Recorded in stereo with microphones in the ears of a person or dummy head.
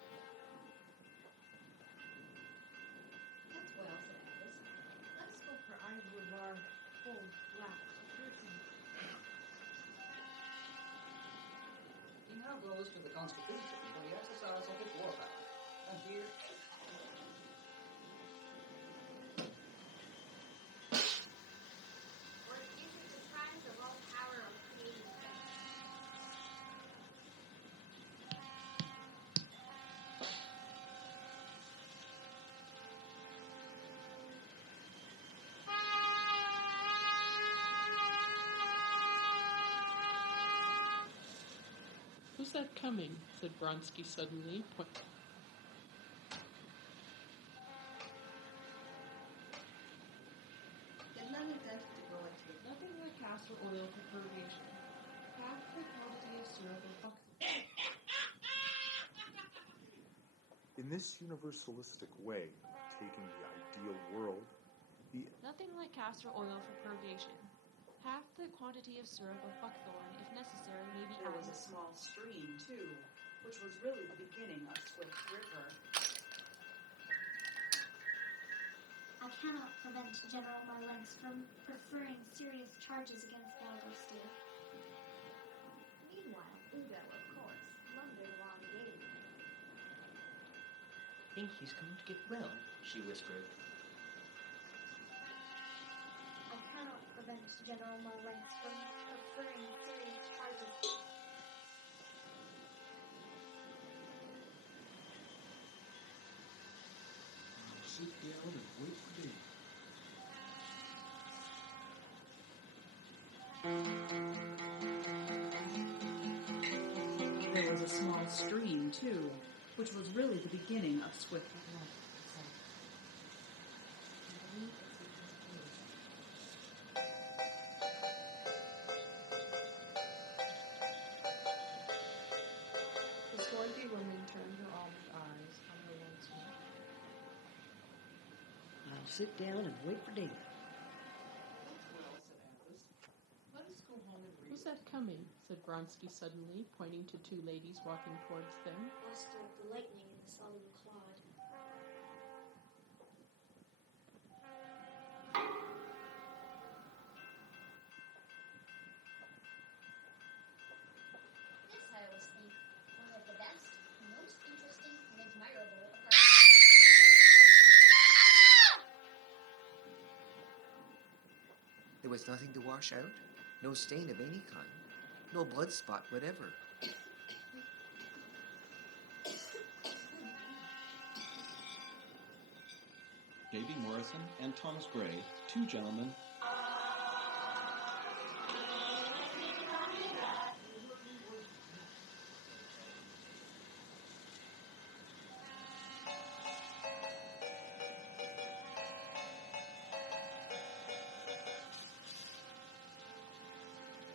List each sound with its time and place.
3.5 s a woman speaking: 45° right (ahead or behind), 4 m; by 5.6 s 60° right (ahead or behind), 4.5 m
5.7 s a woman speaking: 5° right (ahead or behind), 1.9 m
8.9 s whispering: 40° right (ahead or behind), 1.4 m
12.3 s a man speaking: 50° right (ahead or behind), 4 m
16.4 s a splash: 25° right (ahead or behind), 3 m
19.4 s a thud: 50° right (ahead or behind), 4 m
20.9 s a snare drum: 70° right (ahead or behind), 2 m
22.5 s a woman speaking: 70° right (ahead or behind), 5.5 m
28.3 s tapping: 65° right (ahead or behind), 0.5 m
30.2 s a snare drum: 25° right (ahead or behind), 0.7 m
35.7 s a trumpet: 75° left (ahead or behind), 2.5 m
42.4 s a woman speaking: 30° left (ahead or behind), 0.6 m
44.9 s an alarm clock: centre (ahead or behind), 3.5 m
51.1 s a woman speaking: 65° right (ahead or behind), 2.5 m
52.6 s a woman speaking: 45° left (ahead or behind), 1.9 m
57.4 s laughter: 35° right (ahead or behind), 3.5 m
60.8 s a man speaking: 15° left (ahead or behind), 0.5 m
65.4 s a woman speaking: 65° right (ahead or behind), 0.7 m
71.2 s a woman speaking: 5° right (ahead or behind), 4.5 m
74.8 s crushing: 45° right (ahead or behind), 0.6 m
77.1 s an alarm: 10° right (ahead or behind), 4 m
79.2 s a woman speaking: 80° left, 3.5 m
86.0 s a woman speaking: 80° right, 1.1 m
91.4 s a man speaking: centre (ahead or behind), 1.3 m
96.5 s a woman speaking: 15° right (ahead or behind), 4 m
100.8 s a cowbell: 35° left (ahead or behind), 1.0 m
107.6 s a man speaking: 60° left (ahead or behind), 1.0 m
113.6 s a guitar: 25° right (ahead or behind), 2 m
117.5 s a woman speaking: 55° left (ahead or behind), 0.8 m
121.5 s a woman speaking: 15° right (ahead or behind), 1.5 m
127.0 s a ringtone: 25° left (ahead or behind), 1.4 m
133.3 s a woman speaking: 45° right (ahead or behind), 1.4 m
138.8 s a man speaking: 35° left (ahead or behind), 0.7 m
141.6 s a woman speaking: 60° right (ahead or behind), 3 m
144.5 s a woman speaking: 85° right, 0.6 m
149.0 s a woman speaking: 50° right (ahead or behind), 4 m
155.3 s knocking: 60° right (ahead or behind), 1.5 m
161.6 s a woman speaking: 25° right (ahead or behind), 4.5 m
166.1 s a scream: 65° right (ahead or behind), 1.1 m
172.0 s a man speaking: 70° right (ahead or behind), 0.6 m
176.8 s a cough: 20° left (ahead or behind), 3 m
181.2 s a dropped coin: 35° left (ahead or behind), 2 m
183.5 s a man speaking: 35° right (ahead or behind), 0.9 m
186.4 s singing: 70° right (ahead or behind), 5 m
190.6 s a man speaking: 10° right (ahead or behind), 2 m
196.1 s a ringtone: 40° left (ahead or behind), 1.7 m
201.7 s a squeak: 35° left (ahead or behind), 1.7 m